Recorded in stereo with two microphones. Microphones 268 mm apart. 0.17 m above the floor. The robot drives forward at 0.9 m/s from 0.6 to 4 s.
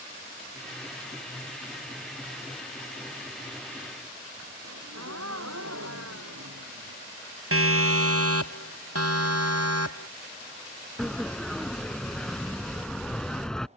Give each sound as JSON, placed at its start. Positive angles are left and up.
{"t": 4.6, "sound": "a gasp", "side_deg": -70}
{"t": 7.5, "sound": "a siren", "side_deg": -55}
{"t": 11.0, "sound": "a sliding door", "side_deg": 5}